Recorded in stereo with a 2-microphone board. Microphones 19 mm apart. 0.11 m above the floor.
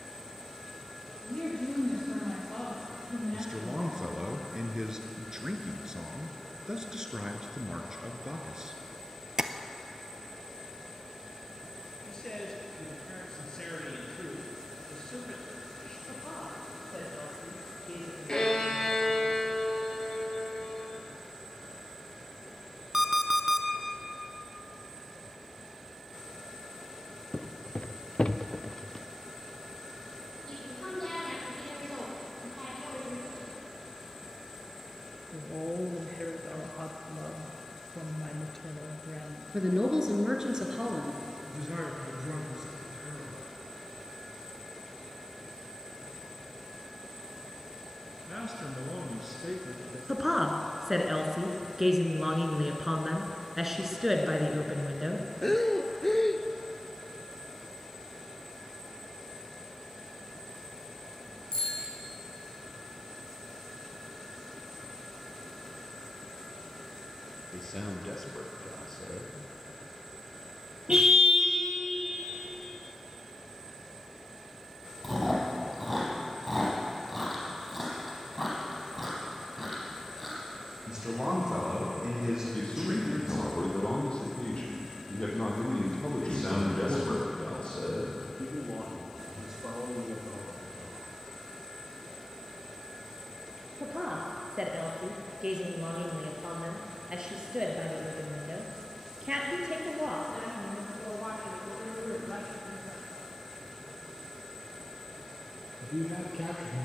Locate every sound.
1.2 s a woman speaking: 60° left (ahead or behind), 3 m
3.3 s a man speaking: 35° right (ahead or behind), 1.2 m
9.4 s tapping: 35° right (ahead or behind), 0.7 m
12.1 s a man speaking: 40° left (ahead or behind), 2.5 m
16.1 s a woman speaking: 30° left (ahead or behind), 3.5 m
18.3 s a violin: 50° left (ahead or behind), 2.5 m
22.9 s an alarm clock: 15° right (ahead or behind), 0.9 m
27.3 s footsteps: 65° left (ahead or behind), 1.1 m; by 29.1 s 25° left (ahead or behind), 1.0 m
30.5 s a woman speaking: 20° left (ahead or behind), 4.5 m
35.3 s a woman speaking: 15° left (ahead or behind), 1.5 m
39.5 s a woman speaking: 35° right (ahead or behind), 1.6 m
41.5 s a man speaking: 20° right (ahead or behind), 2 m
48.3 s a man speaking: 5° right (ahead or behind), 1.6 m
50.1 s a woman speaking: 15° right (ahead or behind), 1.3 m
55.4 s breathing: 15° left (ahead or behind), 0.7 m
61.5 s a bicycle bell: 50° left (ahead or behind), 5.5 m
67.5 s a man speaking: 15° left (ahead or behind), 1.9 m
70.9 s a car horn: 55° right (ahead or behind), 5.5 m
75.0 s chewing: 5° right (ahead or behind), 4 m
80.9 s a man speaking: 30° right (ahead or behind), 5 m
82.5 s a man speaking: 65° left (ahead or behind), 3.5 m
86.2 s a man speaking: 75° left (ahead or behind), 6.5 m
88.2 s a man speaking: 15° right (ahead or behind), 3 m
93.8 s a woman speaking: 55° right (ahead or behind), 1.9 m
100.3 s a woman speaking: 45° left (ahead or behind), 5 m
105.8 s a man speaking: 5° left (ahead or behind), 1.8 m